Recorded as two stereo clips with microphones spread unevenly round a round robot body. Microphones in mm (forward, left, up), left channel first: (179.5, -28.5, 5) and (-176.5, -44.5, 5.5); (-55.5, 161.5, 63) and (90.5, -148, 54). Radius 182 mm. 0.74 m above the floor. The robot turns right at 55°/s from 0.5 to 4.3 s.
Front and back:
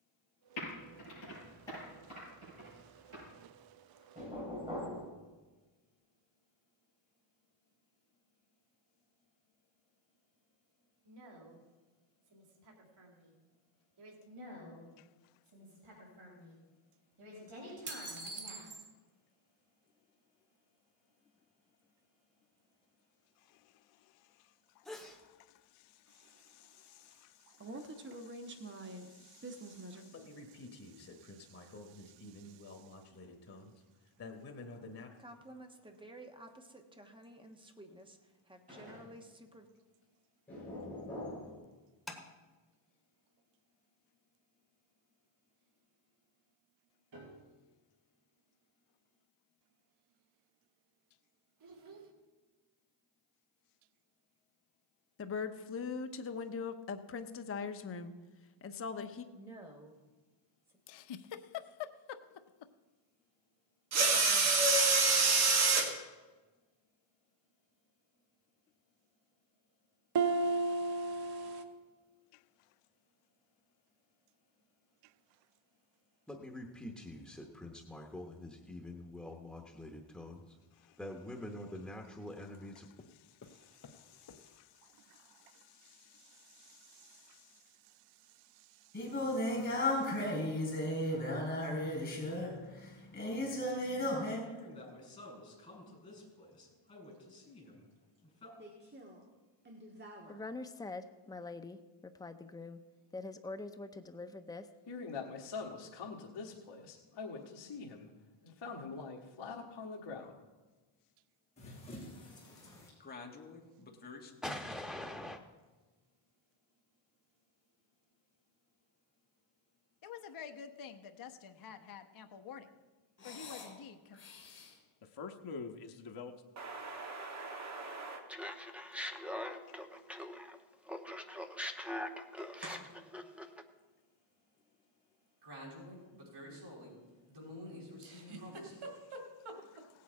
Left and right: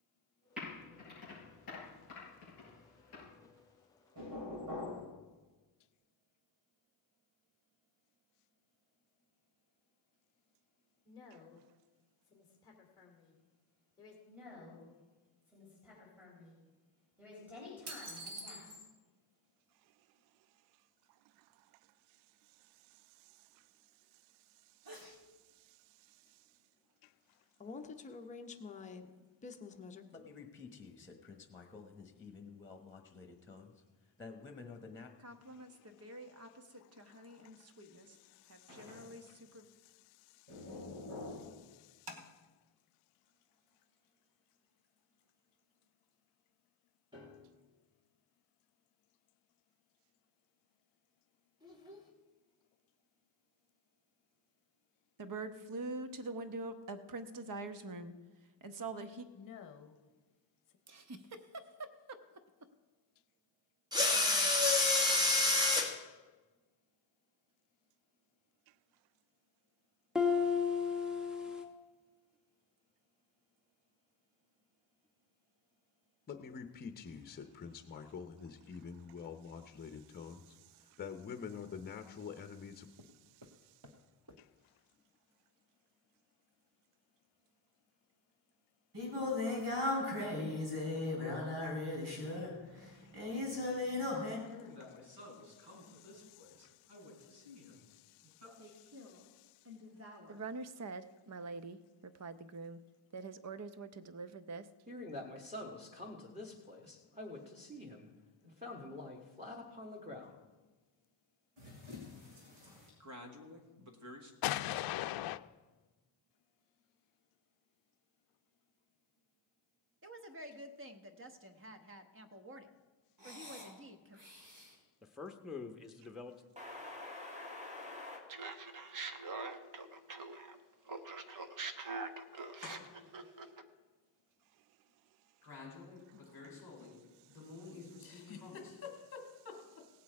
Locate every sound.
0.6 s typing on a keyboard: 20° left, 7.5 m; by 3.2 s 170° left, 7.5 m
4.2 s knocking: 110° right, 4 m; by 5.1 s 100° right, 4 m
11.1 s a woman speaking: 165° right, 2.5 m
14.3 s a woman speaking: 150° right, 4 m
17.9 s dishes clattering: 115° right, 1.3 m
24.9 s a sneeze: 85° right, 2.0 m
27.6 s a woman speaking: 170° left, 0.9 m
30.1 s a man speaking: 35° left, 1.2 m
35.2 s a woman speaking: 105° right, 1.1 m
38.7 s a gunshot: 110° right, 6.5 m
40.5 s knocking: 85° right, 8 m
42.1 s tapping: 90° right, 1.5 m
47.1 s a piano: 145° right, 3 m
51.6 s a child speaking: 145° right, 2 m
55.2 s a woman speaking: 50° right, 0.9 m
59.3 s a woman speaking: 120° left, 1.1 m
60.9 s a giggle: 20° right, 0.7 m
63.9 s a drill: 140° right, 1.8 m
70.2 s a piano: 155° right, 0.9 m
76.3 s a man speaking: 90° left, 0.8 m
83.0 s footsteps: 70° right, 1.4 m; by 84.4 s 20° right, 1.9 m
88.9 s singing: 60° right, 4.5 m
94.5 s a man speaking: 75° right, 7 m
98.6 s a woman speaking: 115° right, 1.6 m
100.3 s a woman speaking: 75° right, 0.5 m
104.9 s a man speaking: 5° left, 1.4 m
111.6 s running footsteps: 70° right, 3.5 m; by 112.9 s 80° right, 3.5 m
113.0 s a man speaking: 55° right, 1.7 m
114.4 s an explosion: 95° left, 0.5 m
120.0 s a woman speaking: 15° right, 1.0 m
123.2 s breathing: 55° right, 3.5 m
125.0 s a man speaking: 25° left, 0.8 m
126.6 s an explosion: 135° right, 1.4 m
128.3 s laughter: 90° right, 0.9 m
132.6 s chopping: 120° right, 5 m
135.4 s a man speaking: 160° right, 5.5 m
138.0 s a giggle: 165° left, 2.0 m